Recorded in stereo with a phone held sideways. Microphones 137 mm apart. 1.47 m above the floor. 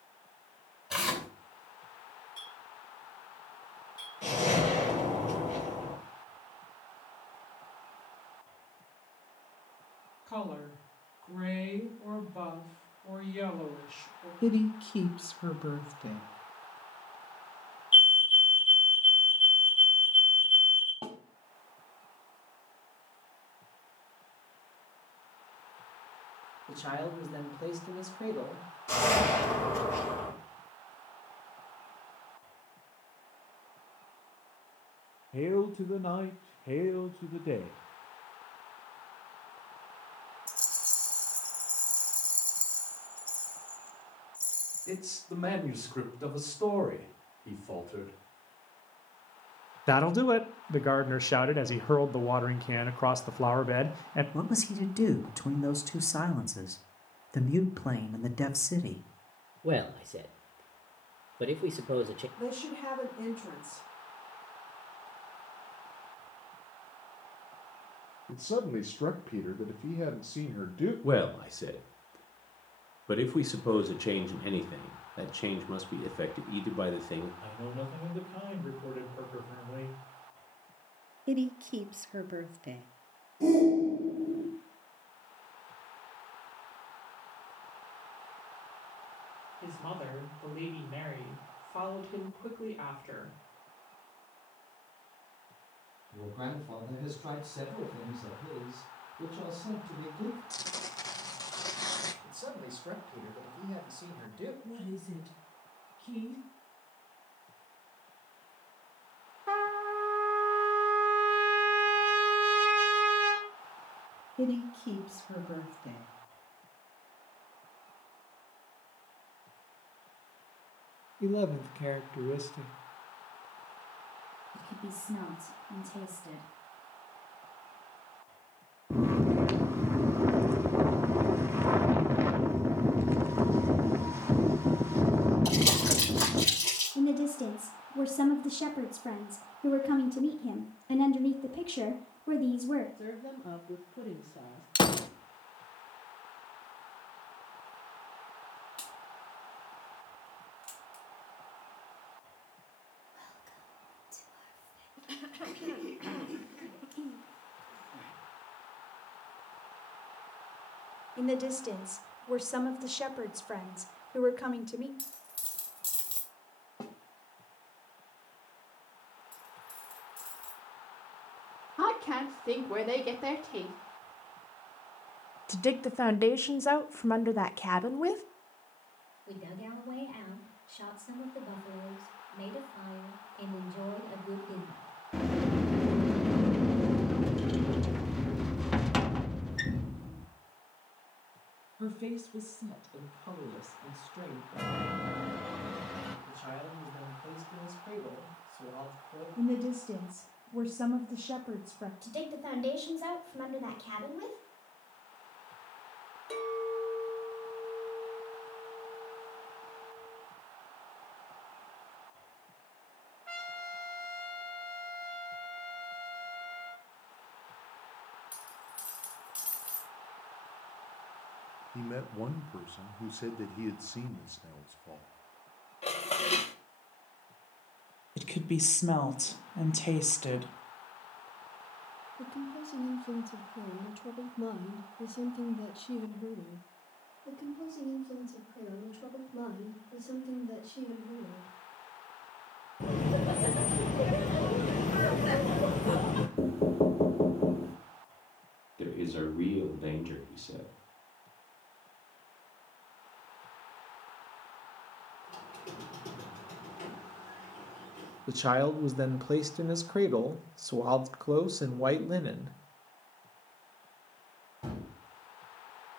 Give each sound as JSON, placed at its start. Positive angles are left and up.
{"t": 0.9, "sound": "tearing paper", "side_deg": -5, "distance_m": 3.0}
{"t": 2.4, "sound": "a clink", "side_deg": 30, "distance_m": 6.5}
{"t": 4.2, "sound": "a whoosh", "side_deg": 60, "distance_m": 5.0}
{"t": 10.3, "sound": "a woman speaking", "side_deg": 5, "distance_m": 4.0}
{"t": 14.4, "sound": "a woman speaking", "side_deg": 40, "distance_m": 1.1}
{"t": 17.9, "sound": "a fire alarm", "side_deg": 35, "distance_m": 1.4}
{"t": 21.0, "sound": "a snare drum", "side_deg": -45, "distance_m": 1.3}
{"t": 26.7, "sound": "a man speaking", "side_deg": 25, "distance_m": 3.0}
{"t": 28.9, "sound": "a whoosh", "side_deg": 20, "distance_m": 7.0}
{"t": 35.3, "sound": "a man speaking", "side_deg": 60, "distance_m": 0.5}
{"t": 40.5, "sound": "a rattle", "side_deg": 10, "distance_m": 0.8}
{"t": 44.9, "sound": "a man speaking", "side_deg": 25, "distance_m": 4.0}
{"t": 49.9, "sound": "a man speaking", "side_deg": 25, "distance_m": 0.5}
{"t": 54.3, "sound": "a man speaking", "side_deg": 20, "distance_m": 0.9}
{"t": 59.6, "sound": "a man speaking", "side_deg": -65, "distance_m": 0.7}
{"t": 62.4, "sound": "a woman speaking", "side_deg": 10, "distance_m": 6.0}
{"t": 68.3, "sound": "a man speaking", "side_deg": 65, "distance_m": 0.8}
{"t": 71.0, "sound": "a man speaking", "side_deg": 25, "distance_m": 0.8}
{"t": 77.4, "sound": "a man speaking", "side_deg": 10, "distance_m": 6.0}
{"t": 81.3, "sound": "a woman speaking", "side_deg": -75, "distance_m": 0.6}
{"t": 83.4, "sound": "a shout", "side_deg": 25, "distance_m": 7.0}
{"t": 89.6, "sound": "a woman speaking", "side_deg": 75, "distance_m": 3.0}
{"t": 96.1, "sound": "a man speaking", "side_deg": -35, "distance_m": 3.5}
{"t": 100.5, "sound": "tearing paper", "side_deg": 25, "distance_m": 0.7}
{"t": 102.2, "sound": "a man speaking", "side_deg": -35, "distance_m": 2.0}
{"t": 104.6, "sound": "a woman speaking", "side_deg": 65, "distance_m": 5.0}
{"t": 109.5, "sound": "a trumpet", "side_deg": -15, "distance_m": 2.0}
{"t": 114.4, "sound": "a woman speaking", "side_deg": 55, "distance_m": 2.0}
{"t": 121.2, "sound": "a man speaking", "side_deg": 60, "distance_m": 0.8}
{"t": 124.5, "sound": "a woman speaking", "side_deg": 25, "distance_m": 6.5}
{"t": 128.9, "sound": "snoring", "side_deg": -20, "distance_m": 0.6}
{"t": 135.4, "sound": "crumpling", "side_deg": 20, "distance_m": 7.0}
{"t": 136.9, "sound": "a woman speaking", "side_deg": 50, "distance_m": 1.8}
{"t": 143.0, "sound": "a woman speaking", "side_deg": 85, "distance_m": 1.4}
{"t": 144.8, "sound": "a gunshot", "side_deg": 35, "distance_m": 0.5}
{"t": 148.8, "sound": "a crack", "side_deg": 10, "distance_m": 2.5}
{"t": 153.1, "sound": "whispering", "side_deg": 25, "distance_m": 6.0}
{"t": 155.0, "sound": "throat clearing", "side_deg": -10, "distance_m": 1.5}
{"t": 161.2, "sound": "a woman speaking", "side_deg": -5, "distance_m": 1.1}
{"t": 165.0, "sound": "a dropped coin", "side_deg": 40, "distance_m": 2.0}
{"t": 166.8, "sound": "a snare drum", "side_deg": 25, "distance_m": 1.2}
{"t": 169.3, "sound": "a dropped coin", "side_deg": 80, "distance_m": 6.0}
{"t": 171.8, "sound": "a woman speaking", "side_deg": 0, "distance_m": 1.0}
{"t": 175.5, "sound": "a woman speaking", "side_deg": 20, "distance_m": 0.6}
{"t": 179.3, "sound": "a woman speaking", "side_deg": 85, "distance_m": 3.5}
{"t": 185.1, "sound": "a sliding door", "side_deg": 0, "distance_m": 0.6}
{"t": 191.8, "sound": "a woman speaking", "side_deg": -45, "distance_m": 2.5}
{"t": 194.5, "sound": "a chime", "side_deg": 0, "distance_m": 1.3}
{"t": 196.3, "sound": "a man speaking", "side_deg": 15, "distance_m": 6.5}
{"t": 199.4, "sound": "a woman speaking", "side_deg": -15, "distance_m": 1.3}
{"t": 202.0, "sound": "a woman speaking", "side_deg": -25, "distance_m": 4.5}
{"t": 206.3, "sound": "a clink", "side_deg": 0, "distance_m": 3.5}
{"t": 213.3, "sound": "a trumpet", "side_deg": 5, "distance_m": 2.0}
{"t": 218.3, "sound": "a dropped coin", "side_deg": -10, "distance_m": 2.0}
{"t": 221.7, "sound": "a man speaking", "side_deg": 15, "distance_m": 0.9}
{"t": 225.8, "sound": "dishes clattering", "side_deg": 50, "distance_m": 0.8}
{"t": 228.2, "sound": "a woman speaking", "side_deg": 55, "distance_m": 1.1}
{"t": 232.2, "sound": "a woman speaking", "side_deg": 45, "distance_m": 1.0}
{"t": 237.2, "sound": "a woman speaking", "side_deg": 20, "distance_m": 6.0}
{"t": 242.8, "sound": "laughter", "side_deg": 65, "distance_m": 0.6}
{"t": 246.4, "sound": "knocking", "side_deg": 50, "distance_m": 0.9}
{"t": 248.8, "sound": "a man speaking", "side_deg": 60, "distance_m": 2.5}
{"t": 255.3, "sound": "a squeak", "side_deg": 70, "distance_m": 4.0}
{"t": 258.3, "sound": "a man speaking", "side_deg": -25, "distance_m": 0.8}
{"t": 264.6, "sound": "a gunshot", "side_deg": -30, "distance_m": 4.0}